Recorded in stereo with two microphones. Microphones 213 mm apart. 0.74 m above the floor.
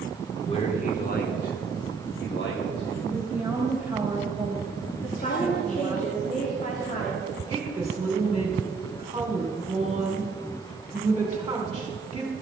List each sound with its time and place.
0.5 s a man speaking: 25° left (ahead or behind), 1.8 m; by 3.0 s 65° left (ahead or behind), 4 m
3.0 s a woman speaking: 10° right (ahead or behind), 3.5 m
5.0 s a woman speaking: 35° left (ahead or behind), 1.7 m
7.5 s a woman speaking: 15° right (ahead or behind), 2.5 m